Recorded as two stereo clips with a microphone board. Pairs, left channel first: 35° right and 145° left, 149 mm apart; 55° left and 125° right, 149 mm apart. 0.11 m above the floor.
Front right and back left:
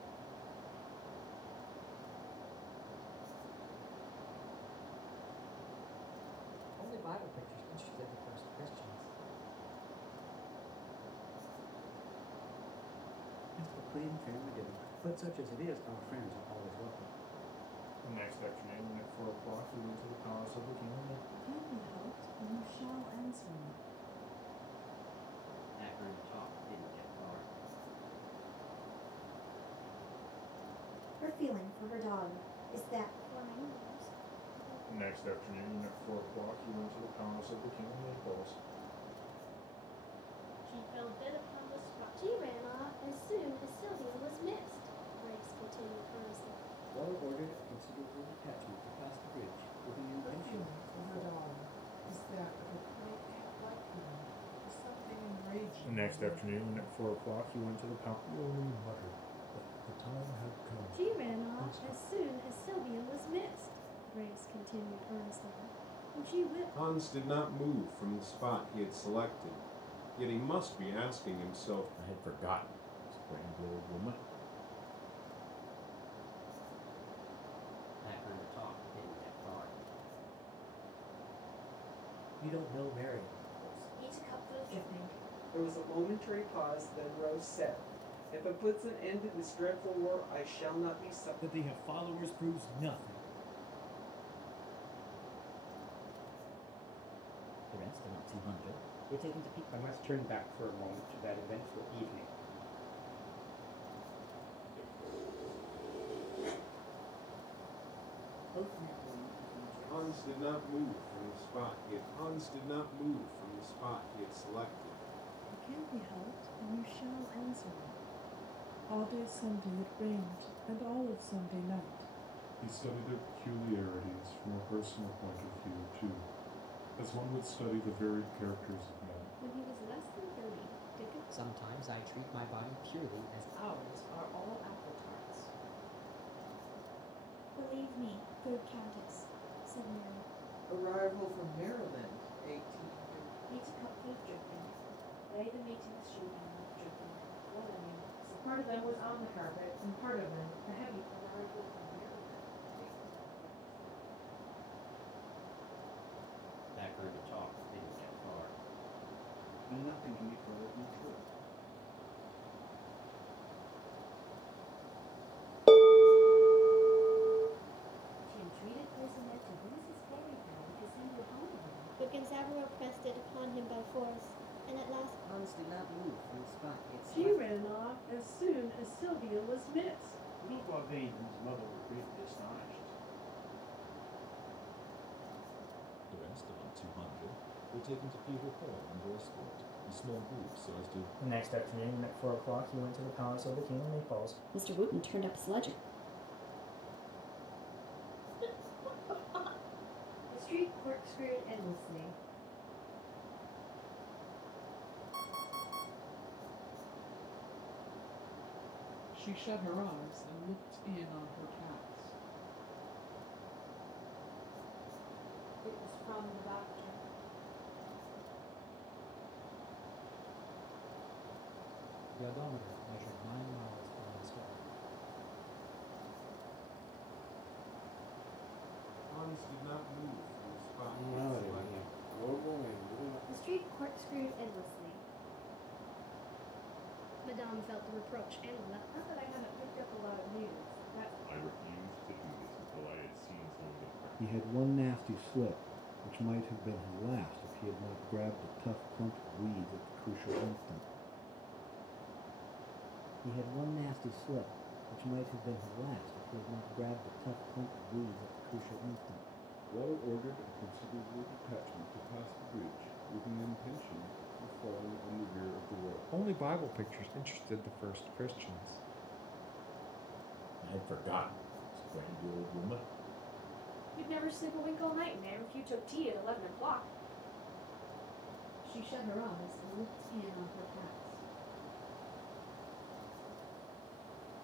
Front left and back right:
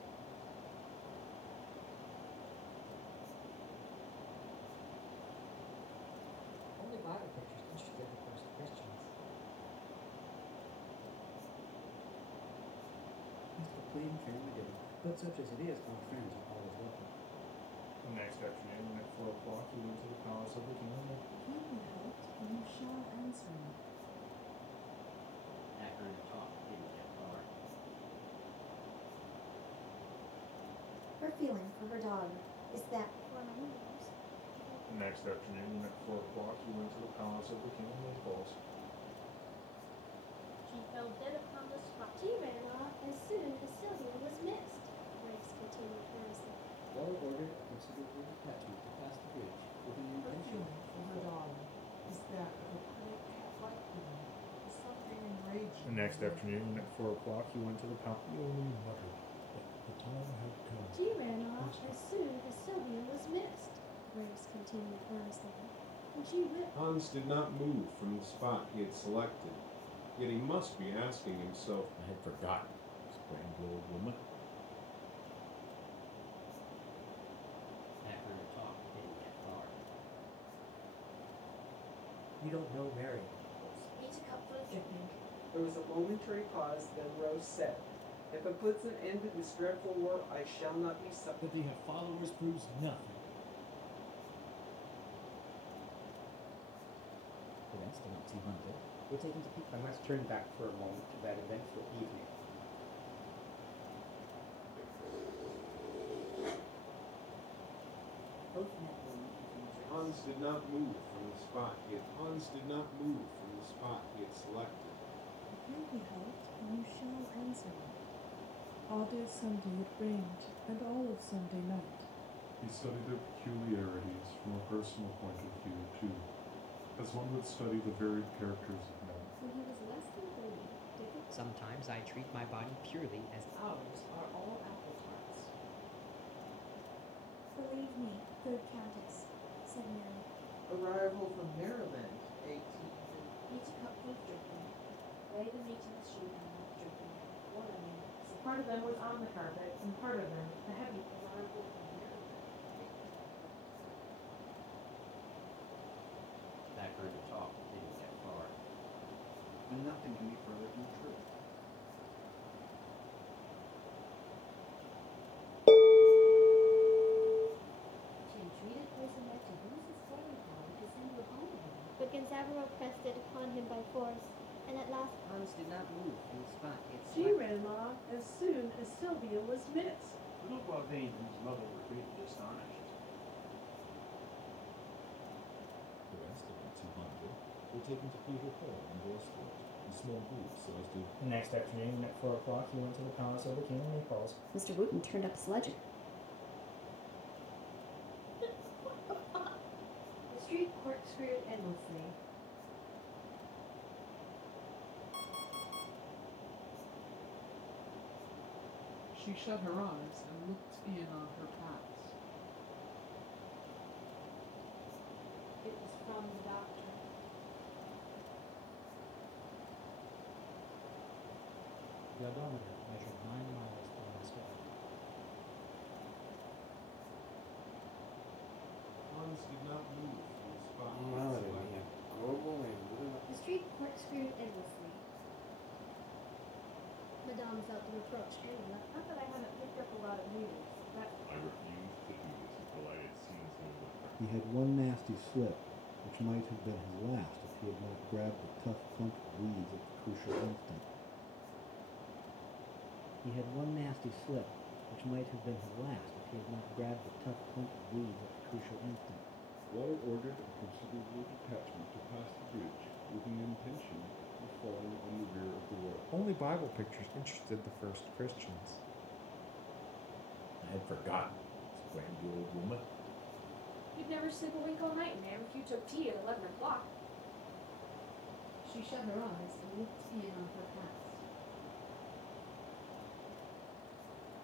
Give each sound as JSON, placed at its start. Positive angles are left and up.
{"t": 6.8, "sound": "a man speaking", "azimuth_deg": 85, "distance_m": 3.0}
{"t": 13.6, "sound": "a man speaking", "azimuth_deg": 60, "distance_m": 3.0}
{"t": 18.0, "sound": "a man speaking", "azimuth_deg": -85, "distance_m": 5.0}
{"t": 21.3, "sound": "a woman speaking", "azimuth_deg": 80, "distance_m": 3.0}
{"t": 25.8, "sound": "a man speaking", "azimuth_deg": -55, "distance_m": 6.0}
{"t": 31.2, "sound": "a woman speaking", "azimuth_deg": -60, "distance_m": 4.0}
{"t": 33.1, "sound": "a woman speaking", "azimuth_deg": -55, "distance_m": 2.5}
{"t": 34.9, "sound": "a man speaking", "azimuth_deg": -60, "distance_m": 7.0}
{"t": 40.7, "sound": "a woman speaking", "azimuth_deg": 150, "distance_m": 1.8}
{"t": 42.2, "sound": "a woman speaking", "azimuth_deg": -95, "distance_m": 3.5}
{"t": 46.9, "sound": "a man speaking", "azimuth_deg": 20, "distance_m": 1.4}
{"t": 50.2, "sound": "a woman speaking", "azimuth_deg": -20, "distance_m": 4.5}
{"t": 55.9, "sound": "a man speaking", "azimuth_deg": 5, "distance_m": 1.2}
{"t": 58.3, "sound": "a man speaking", "azimuth_deg": 30, "distance_m": 2.0}
{"t": 60.9, "sound": "a woman speaking", "azimuth_deg": 85, "distance_m": 1.8}
{"t": 66.8, "sound": "a man speaking", "azimuth_deg": -80, "distance_m": 2.5}
{"t": 72.0, "sound": "a man speaking", "azimuth_deg": 90, "distance_m": 1.8}
{"t": 78.0, "sound": "a man speaking", "azimuth_deg": 30, "distance_m": 3.0}
{"t": 82.4, "sound": "a man speaking", "azimuth_deg": -50, "distance_m": 5.0}
{"t": 84.0, "sound": "a woman speaking", "azimuth_deg": -60, "distance_m": 6.5}
{"t": 85.5, "sound": "a woman speaking", "azimuth_deg": -70, "distance_m": 6.5}
{"t": 91.4, "sound": "a man speaking", "azimuth_deg": -95, "distance_m": 1.6}
{"t": 97.7, "sound": "a man speaking", "azimuth_deg": 75, "distance_m": 1.3}
{"t": 99.7, "sound": "a man speaking", "azimuth_deg": -65, "distance_m": 2.5}
{"t": 104.8, "sound": "keys jangling", "azimuth_deg": -40, "distance_m": 5.0}
{"t": 108.5, "sound": "a man speaking", "azimuth_deg": -55, "distance_m": 8.5}
{"t": 109.9, "sound": "a man speaking", "azimuth_deg": -70, "distance_m": 7.5}
{"t": 112.2, "sound": "a man speaking", "azimuth_deg": -100, "distance_m": 3.0}
{"t": 115.5, "sound": "a woman speaking", "azimuth_deg": -105, "distance_m": 1.2}
{"t": 118.9, "sound": "a woman speaking", "azimuth_deg": 100, "distance_m": 1.3}
{"t": 122.6, "sound": "a man speaking", "azimuth_deg": -25, "distance_m": 4.0}
{"t": 129.4, "sound": "a woman speaking", "azimuth_deg": 45, "distance_m": 1.8}
{"t": 131.3, "sound": "a man speaking", "azimuth_deg": 135, "distance_m": 1.2}
{"t": 133.6, "sound": "a woman speaking", "azimuth_deg": -75, "distance_m": 3.5}
{"t": 137.6, "sound": "a woman speaking", "azimuth_deg": -10, "distance_m": 2.5}
{"t": 140.7, "sound": "a woman speaking", "azimuth_deg": -40, "distance_m": 5.0}
{"t": 143.5, "sound": "a woman speaking", "azimuth_deg": -65, "distance_m": 6.5}
{"t": 148.4, "sound": "a woman speaking", "azimuth_deg": -55, "distance_m": 3.5}
{"t": 151.1, "sound": "a woman speaking", "azimuth_deg": -60, "distance_m": 6.5}
{"t": 156.7, "sound": "a man speaking", "azimuth_deg": -60, "distance_m": 3.0}
{"t": 159.7, "sound": "a man speaking", "azimuth_deg": -60, "distance_m": 7.5}
{"t": 165.7, "sound": "a bell", "azimuth_deg": 55, "distance_m": 0.9}
{"t": 168.3, "sound": "a woman speaking", "azimuth_deg": -60, "distance_m": 6.0}
{"t": 172.0, "sound": "a woman speaking", "azimuth_deg": 155, "distance_m": 1.6}
{"t": 175.3, "sound": "a man speaking", "azimuth_deg": 165, "distance_m": 1.6}
{"t": 177.1, "sound": "a woman speaking", "azimuth_deg": -55, "distance_m": 5.5}
{"t": 180.4, "sound": "a man speaking", "azimuth_deg": -55, "distance_m": 8.0}
{"t": 186.1, "sound": "a man speaking", "azimuth_deg": 50, "distance_m": 1.9}
{"t": 191.2, "sound": "a man speaking", "azimuth_deg": 30, "distance_m": 3.5}
{"t": 194.5, "sound": "a woman speaking", "azimuth_deg": 120, "distance_m": 1.7}
{"t": 198.4, "sound": "laughter", "azimuth_deg": 105, "distance_m": 2.5}
{"t": 200.3, "sound": "a woman speaking", "azimuth_deg": -60, "distance_m": 5.0}
{"t": 205.1, "sound": "an alarm clock", "azimuth_deg": -155, "distance_m": 1.2}
{"t": 209.1, "sound": "a woman speaking", "azimuth_deg": -80, "distance_m": 8.0}
{"t": 215.6, "sound": "a woman speaking", "azimuth_deg": 20, "distance_m": 2.5}
{"t": 222.2, "sound": "a man speaking", "azimuth_deg": -80, "distance_m": 1.5}
{"t": 229.1, "sound": "a man speaking", "azimuth_deg": -85, "distance_m": 5.0}
{"t": 230.9, "sound": "a cough", "azimuth_deg": -15, "distance_m": 3.5}
{"t": 233.3, "sound": "a woman speaking", "azimuth_deg": 45, "distance_m": 3.5}
{"t": 237.2, "sound": "a woman speaking", "azimuth_deg": 70, "distance_m": 1.3}
{"t": 238.9, "sound": "a woman speaking", "azimuth_deg": -60, "distance_m": 7.5}
{"t": 241.2, "sound": "a man speaking", "azimuth_deg": -80, "distance_m": 1.7}
{"t": 244.2, "sound": "a man speaking", "azimuth_deg": -150, "distance_m": 1.1}
{"t": 250.3, "sound": "a whoosh", "azimuth_deg": -45, "distance_m": 6.0}
{"t": 253.2, "sound": "a man speaking", "azimuth_deg": 130, "distance_m": 1.3}
{"t": 259.7, "sound": "a man speaking", "azimuth_deg": -60, "distance_m": 1.1}
{"t": 266.1, "sound": "a man speaking", "azimuth_deg": 90, "distance_m": 1.1}
{"t": 270.6, "sound": "a man speaking", "azimuth_deg": 120, "distance_m": 2.0}
{"t": 274.0, "sound": "a woman speaking", "azimuth_deg": -75, "distance_m": 5.5}
{"t": 278.6, "sound": "a woman speaking", "azimuth_deg": -40, "distance_m": 2.0}